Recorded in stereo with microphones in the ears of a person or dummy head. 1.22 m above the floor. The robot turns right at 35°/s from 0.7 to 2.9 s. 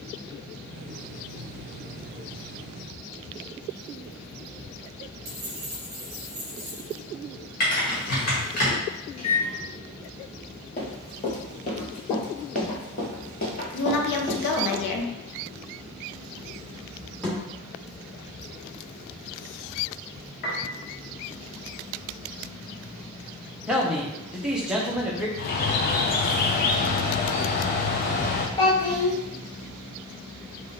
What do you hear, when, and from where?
5.2 s keys jangling: 45° right (ahead or behind), 1.0 m
7.6 s typing on a keyboard: 40° left (ahead or behind), 1.6 m
9.2 s a microwave: 25° left (ahead or behind), 0.8 m
10.8 s running footsteps: 40° left (ahead or behind), 2.0 m; by 14.7 s 15° left (ahead or behind), 1.8 m
13.7 s a woman speaking: 65° left (ahead or behind), 0.8 m
17.2 s a thud: 10° left (ahead or behind), 1.5 m
20.4 s a piano: 55° left (ahead or behind), 1.3 m
23.7 s a man speaking: 10° right (ahead or behind), 0.8 m
25.4 s a bird: 50° left (ahead or behind), 0.6 m
28.6 s a child speaking: 15° left (ahead or behind), 0.7 m